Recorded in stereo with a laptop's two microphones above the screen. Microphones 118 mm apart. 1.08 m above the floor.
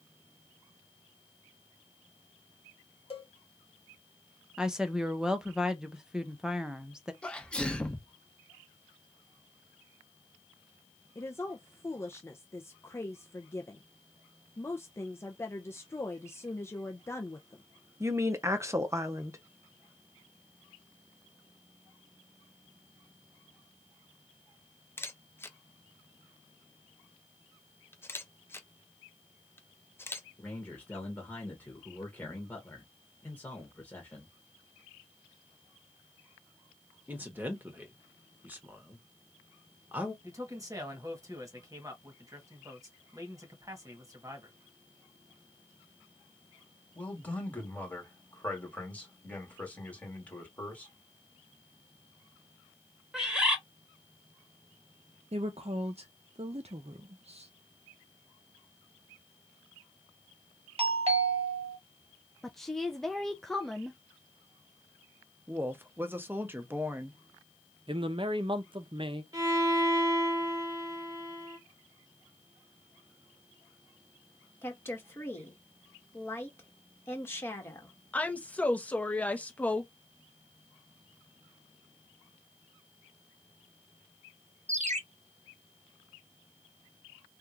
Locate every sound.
3.1 s a cowbell: 50° left (ahead or behind), 1.1 m
4.6 s a woman speaking: 5° right (ahead or behind), 0.9 m
7.2 s a sneeze: 10° left (ahead or behind), 1.6 m
11.2 s a woman speaking: 20° left (ahead or behind), 0.6 m
18.0 s a woman speaking: 25° right (ahead or behind), 0.8 m
25.0 s a camera shutter: 20° left (ahead or behind), 0.6 m
30.4 s a man speaking: 15° left (ahead or behind), 0.9 m
37.1 s a man speaking: 15° right (ahead or behind), 1.6 m
40.2 s a man speaking: 25° right (ahead or behind), 1.7 m
47.0 s a man speaking: 15° left (ahead or behind), 2 m
53.1 s a bird: 10° right (ahead or behind), 2 m
55.3 s a woman speaking: 60° right (ahead or behind), 0.6 m
60.8 s a doorbell: 55° right (ahead or behind), 0.9 m
62.4 s a woman speaking: 5° left (ahead or behind), 0.5 m
65.5 s a woman speaking: 15° right (ahead or behind), 0.6 m
67.9 s a man speaking: 45° right (ahead or behind), 0.7 m
69.3 s a violin: 30° right (ahead or behind), 0.9 m
74.6 s a woman speaking: 20° left (ahead or behind), 1.7 m
78.1 s a woman speaking: 10° left (ahead or behind), 1.0 m
84.7 s a ringtone: 75° right (ahead or behind), 0.8 m